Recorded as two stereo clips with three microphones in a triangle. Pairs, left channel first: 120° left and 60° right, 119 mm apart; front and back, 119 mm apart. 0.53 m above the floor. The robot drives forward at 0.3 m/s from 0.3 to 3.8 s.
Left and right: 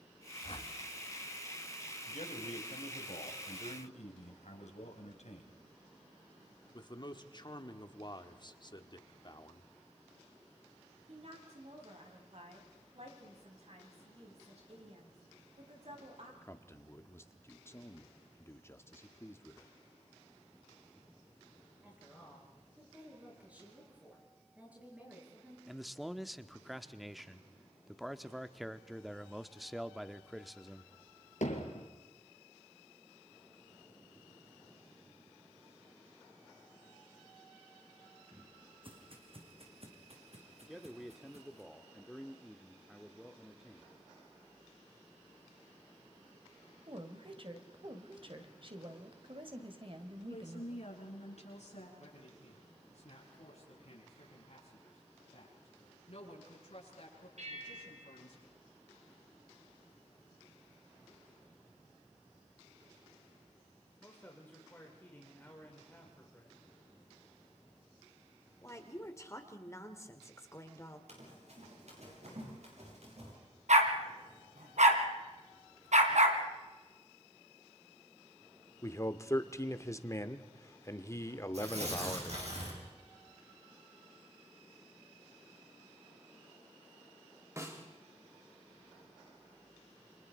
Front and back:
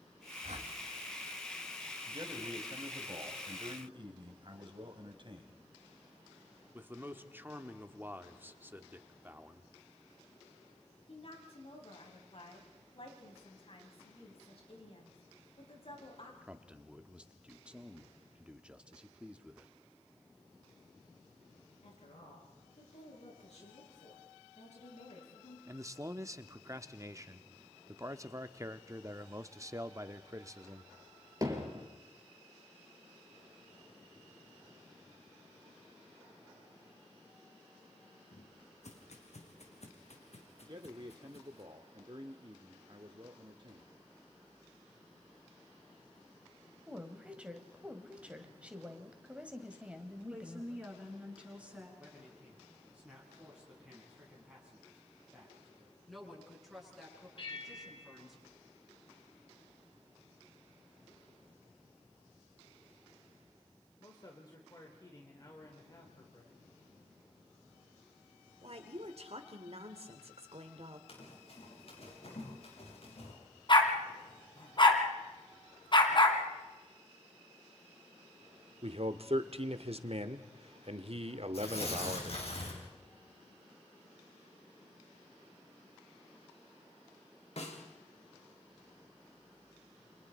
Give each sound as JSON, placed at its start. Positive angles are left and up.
{"t": 0.4, "sound": "a whoosh", "azimuth_deg": 160, "distance_m": 2.5}
{"t": 2.1, "sound": "a man speaking", "azimuth_deg": 125, "distance_m": 2.5}
{"t": 6.7, "sound": "a man speaking", "azimuth_deg": 115, "distance_m": 1.3}
{"t": 11.1, "sound": "a woman speaking", "azimuth_deg": -35, "distance_m": 5.0}
{"t": 16.4, "sound": "a man speaking", "azimuth_deg": 115, "distance_m": 1.2}
{"t": 21.8, "sound": "a woman speaking", "azimuth_deg": 20, "distance_m": 9.0}
{"t": 25.7, "sound": "a man speaking", "azimuth_deg": -150, "distance_m": 0.7}
{"t": 31.4, "sound": "hammering", "azimuth_deg": 120, "distance_m": 3.0}
{"t": 38.3, "sound": "footsteps", "azimuth_deg": -10, "distance_m": 1.9}
{"t": 40.6, "sound": "a man speaking", "azimuth_deg": -145, "distance_m": 1.1}
{"t": 46.9, "sound": "a woman speaking", "azimuth_deg": -100, "distance_m": 2.0}
{"t": 50.3, "sound": "a woman speaking", "azimuth_deg": 100, "distance_m": 6.5}
{"t": 52.0, "sound": "a man speaking", "azimuth_deg": 100, "distance_m": 4.0}
{"t": 56.1, "sound": "a woman speaking", "azimuth_deg": 90, "distance_m": 7.0}
{"t": 57.4, "sound": "a bell", "azimuth_deg": -40, "distance_m": 3.0}
{"t": 64.0, "sound": "a man speaking", "azimuth_deg": 50, "distance_m": 2.5}
{"t": 68.6, "sound": "a woman speaking", "azimuth_deg": 180, "distance_m": 1.9}
{"t": 71.1, "sound": "running footsteps", "azimuth_deg": -35, "distance_m": 7.0}
{"t": 73.7, "sound": "a dog barking", "azimuth_deg": -50, "distance_m": 2.0}
{"t": 78.8, "sound": "a man speaking", "azimuth_deg": 180, "distance_m": 1.1}
{"t": 81.5, "sound": "tearing paper", "azimuth_deg": -35, "distance_m": 5.5}
{"t": 87.6, "sound": "a snare drum", "azimuth_deg": 5, "distance_m": 3.0}